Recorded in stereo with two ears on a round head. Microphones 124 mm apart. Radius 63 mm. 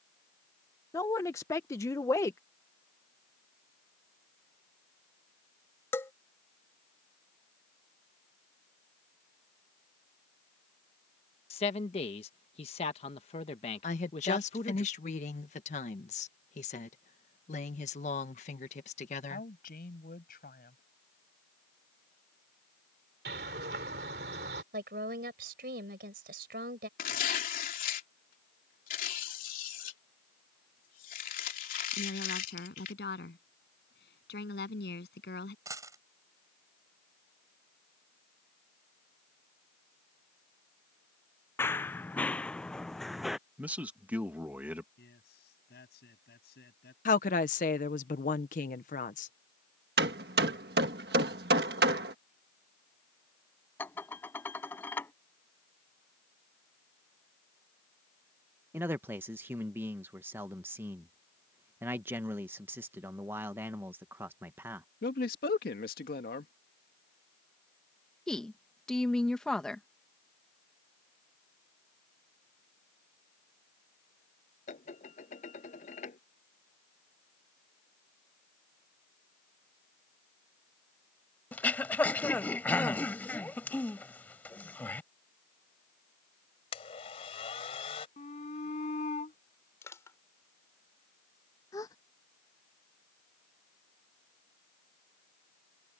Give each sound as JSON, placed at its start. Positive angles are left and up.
{"t": 0.9, "sound": "a man speaking", "side_deg": 20}
{"t": 5.9, "sound": "a bell", "side_deg": 15}
{"t": 11.5, "sound": "a man speaking", "side_deg": 45}
{"t": 13.8, "sound": "a woman speaking", "side_deg": 50}
{"t": 19.3, "sound": "a woman speaking", "side_deg": 65}
{"t": 23.2, "sound": "a bird", "side_deg": -85}
{"t": 24.7, "sound": "a woman speaking", "side_deg": -80}
{"t": 27.0, "sound": "tearing paper", "side_deg": 70}
{"t": 31.9, "sound": "a woman speaking", "side_deg": 85}
{"t": 35.6, "sound": "a dropped coin", "side_deg": -25}
{"t": 41.6, "sound": "running footsteps", "side_deg": 15}
{"t": 43.6, "sound": "a man speaking", "side_deg": -10}
{"t": 45.0, "sound": "a man speaking", "side_deg": 85}
{"t": 47.0, "sound": "a woman speaking", "side_deg": 60}
{"t": 50.0, "sound": "hammering", "side_deg": -85}
{"t": 53.8, "sound": "dishes clattering", "side_deg": 15}
{"t": 58.7, "sound": "a man speaking", "side_deg": -15}
{"t": 65.0, "sound": "a man speaking", "side_deg": 80}
{"t": 68.3, "sound": "a woman speaking", "side_deg": 5}
{"t": 74.7, "sound": "dishes clattering", "side_deg": 55}
{"t": 81.5, "sound": "throat clearing", "side_deg": 10}
{"t": 86.7, "sound": "a blender", "side_deg": 40}
{"t": 88.2, "sound": "a shout", "side_deg": 45}
{"t": 89.8, "sound": "crushing", "side_deg": 20}
{"t": 91.7, "sound": "a gasp", "side_deg": 25}